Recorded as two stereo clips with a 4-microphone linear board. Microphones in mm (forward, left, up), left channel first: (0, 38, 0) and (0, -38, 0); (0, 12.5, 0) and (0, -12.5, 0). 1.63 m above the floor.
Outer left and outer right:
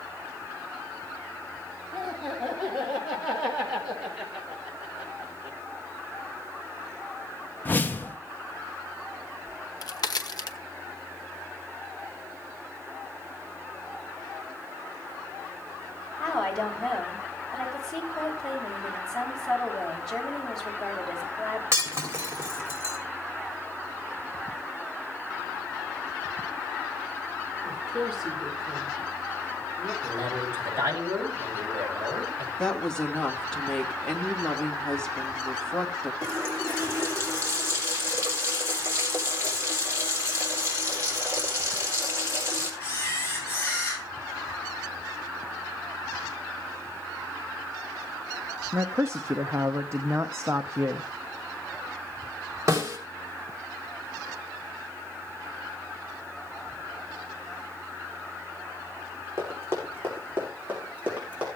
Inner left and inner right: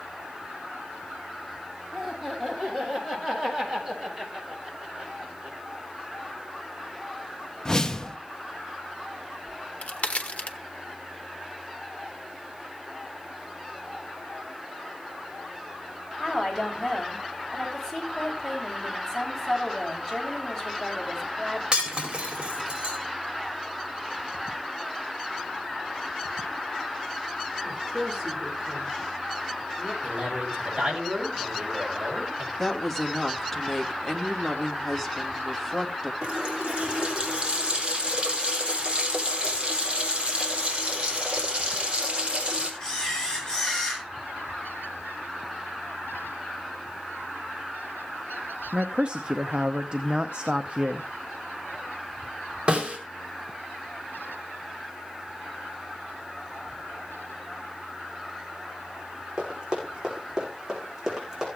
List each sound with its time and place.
1.9 s laughter: 5° right (ahead or behind), 9 m; by 5.6 s 25° right (ahead or behind), 3.5 m
7.7 s a whoosh: 25° left (ahead or behind), 0.7 m
9.5 s a crack: 60° left (ahead or behind), 1.1 m
16.2 s a woman speaking: 10° left (ahead or behind), 7 m
21.7 s breaking glass: 35° right (ahead or behind), 3.5 m
27.6 s a woman speaking: 10° right (ahead or behind), 7 m
30.0 s a man speaking: 30° right (ahead or behind), 7 m
32.6 s a woman speaking: 10° left (ahead or behind), 2 m
36.2 s a running tap: 35° right (ahead or behind), 3.5 m
42.8 s a camera shutter: 30° left (ahead or behind), 10 m
48.7 s a man speaking: 40° right (ahead or behind), 0.7 m
52.7 s a snare drum: 40° right (ahead or behind), 3 m
59.4 s running footsteps: 35° right (ahead or behind), 5 m; by 61.5 s 20° right (ahead or behind), 5.5 m